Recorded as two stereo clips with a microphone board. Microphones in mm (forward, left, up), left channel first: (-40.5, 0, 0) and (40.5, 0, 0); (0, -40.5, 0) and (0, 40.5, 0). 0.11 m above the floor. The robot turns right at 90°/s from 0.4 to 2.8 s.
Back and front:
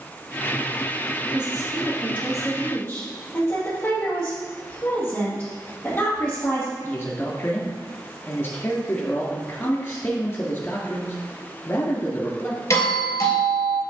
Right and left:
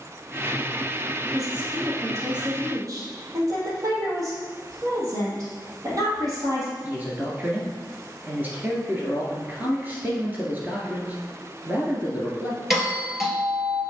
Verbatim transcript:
Missus Peterkin tasted each, and said the flavor was pleasant, but not precise. He is a doctrine, and his characters are often comic statements of his doctrines rather than the reflection.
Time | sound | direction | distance
1.3 | a woman speaking | 5° right | 2.5 m
6.8 | a man speaking | 145° left | 1.4 m
12.7 | a doorbell | 175° left | 3 m